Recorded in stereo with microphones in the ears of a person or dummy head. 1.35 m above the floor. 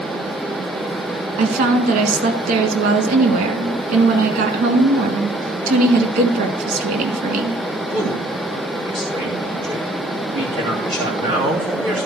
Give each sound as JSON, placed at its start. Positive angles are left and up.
{"t": 1.4, "sound": "a woman speaking", "side_deg": -60, "distance_m": 2.0}
{"t": 7.9, "sound": "a man speaking", "side_deg": -40, "distance_m": 2.5}